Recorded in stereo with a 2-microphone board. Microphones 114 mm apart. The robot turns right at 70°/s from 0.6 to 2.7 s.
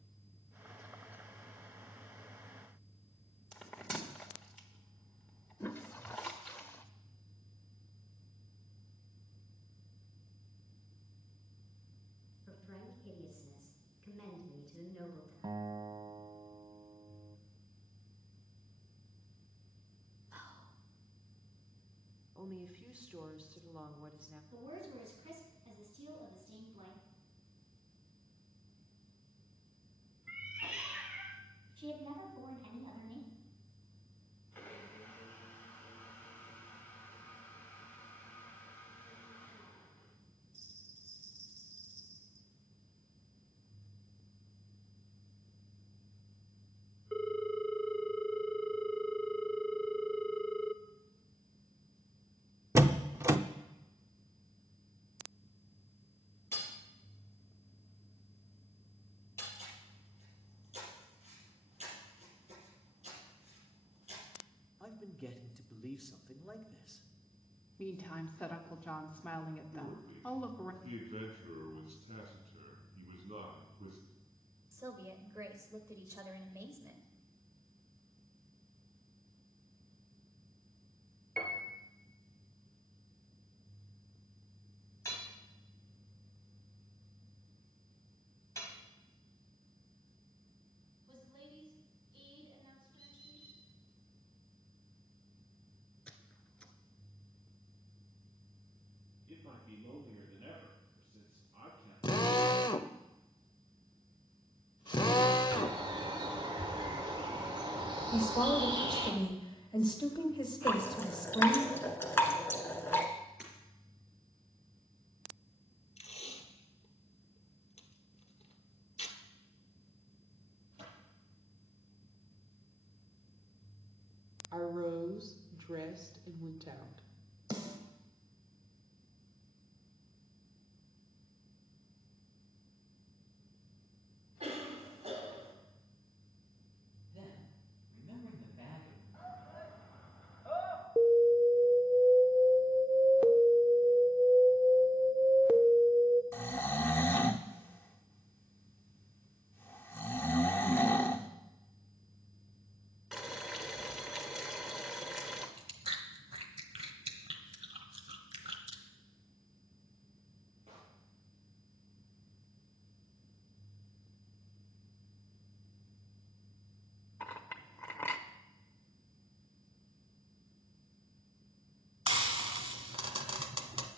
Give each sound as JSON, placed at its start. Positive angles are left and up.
{"t": 3.5, "sound": "a bell", "side_deg": 10, "distance_m": 1.5}
{"t": 5.6, "sound": "a toilet flushing", "side_deg": 20, "distance_m": 0.5}
{"t": 12.5, "sound": "a woman speaking", "side_deg": 0, "distance_m": 4.5}
{"t": 15.4, "sound": "a guitar", "side_deg": -40, "distance_m": 0.6}
{"t": 20.3, "sound": "whispering", "side_deg": -20, "distance_m": 1.2}
{"t": 22.4, "sound": "a woman speaking", "side_deg": -10, "distance_m": 1.0}
{"t": 24.5, "sound": "a woman speaking", "side_deg": -60, "distance_m": 4.5}
{"t": 30.3, "sound": "a cat meowing", "side_deg": -10, "distance_m": 1.4}
{"t": 31.8, "sound": "a woman speaking", "side_deg": -50, "distance_m": 3.0}
{"t": 34.5, "sound": "a blender", "side_deg": 15, "distance_m": 1.7}
{"t": 40.5, "sound": "a bell", "side_deg": -85, "distance_m": 1.5}
{"t": 47.1, "sound": "a ringtone", "side_deg": 5, "distance_m": 0.5}
{"t": 52.8, "sound": "a door slam", "side_deg": -25, "distance_m": 0.5}
{"t": 56.5, "sound": "hammering", "side_deg": 20, "distance_m": 3.0}
{"t": 59.6, "sound": "breathing", "side_deg": -80, "distance_m": 7.5}
{"t": 64.8, "sound": "a man speaking", "side_deg": 5, "distance_m": 1.0}
{"t": 67.8, "sound": "a woman speaking", "side_deg": 15, "distance_m": 1.1}
{"t": 69.7, "sound": "a man speaking", "side_deg": -80, "distance_m": 5.0}
{"t": 74.7, "sound": "a woman speaking", "side_deg": -25, "distance_m": 1.6}
{"t": 81.4, "sound": "a piano", "side_deg": 5, "distance_m": 2.5}
{"t": 85.0, "sound": "hammering", "side_deg": 25, "distance_m": 2.5}
{"t": 91.1, "sound": "a woman speaking", "side_deg": -45, "distance_m": 4.5}
{"t": 92.9, "sound": "a bird", "side_deg": -40, "distance_m": 6.5}
{"t": 96.1, "sound": "a squeak", "side_deg": 10, "distance_m": 1.1}
{"t": 99.3, "sound": "a man speaking", "side_deg": -45, "distance_m": 5.5}
{"t": 102.0, "sound": "a drill", "side_deg": 40, "distance_m": 0.6}
{"t": 105.5, "sound": "a bird", "side_deg": -45, "distance_m": 1.7}
{"t": 108.1, "sound": "a woman speaking", "side_deg": 45, "distance_m": 1.8}
{"t": 110.7, "sound": "dripping", "side_deg": 20, "distance_m": 1.4}
{"t": 113.4, "sound": "breaking glass", "side_deg": -10, "distance_m": 3.5}
{"t": 116.0, "sound": "tape being pulled", "side_deg": 75, "distance_m": 1.3}
{"t": 120.8, "sound": "a clap", "side_deg": -50, "distance_m": 7.5}
{"t": 124.5, "sound": "a woman speaking", "side_deg": -40, "distance_m": 1.2}
{"t": 127.5, "sound": "a snare drum", "side_deg": -35, "distance_m": 1.5}
{"t": 134.4, "sound": "a cough", "side_deg": -70, "distance_m": 3.5}
{"t": 137.1, "sound": "a man speaking", "side_deg": -50, "distance_m": 8.5}
{"t": 139.1, "sound": "a shout", "side_deg": 15, "distance_m": 3.0}
{"t": 141.0, "sound": "an alarm", "side_deg": -10, "distance_m": 0.7}
{"t": 146.3, "sound": "snoring", "side_deg": 20, "distance_m": 0.7}
{"t": 153.1, "sound": "boiling", "side_deg": 0, "distance_m": 1.2}
{"t": 155.6, "sound": "chewing", "side_deg": -65, "distance_m": 1.3}
{"t": 160.7, "sound": "an explosion", "side_deg": -60, "distance_m": 8.0}
{"t": 167.2, "sound": "a clink", "side_deg": 20, "distance_m": 0.9}
{"t": 172.1, "sound": "frying", "side_deg": -60, "distance_m": 0.9}